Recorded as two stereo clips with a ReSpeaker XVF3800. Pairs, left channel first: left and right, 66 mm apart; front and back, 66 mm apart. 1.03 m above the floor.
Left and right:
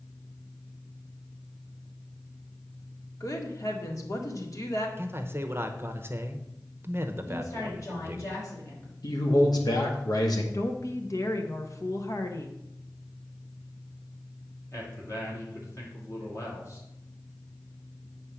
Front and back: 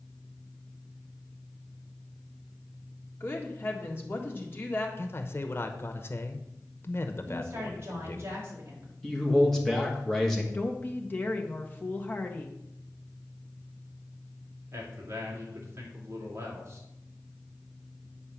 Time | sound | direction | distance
3.2 | a woman speaking | 55° left | 1.9 m
5.0 | a man speaking | 45° right | 0.9 m
7.3 | a woman speaking | 130° left | 3.5 m
9.0 | a man speaking | 85° left | 2 m
10.5 | a woman speaking | 55° left | 1.4 m
14.7 | a man speaking | 130° left | 3 m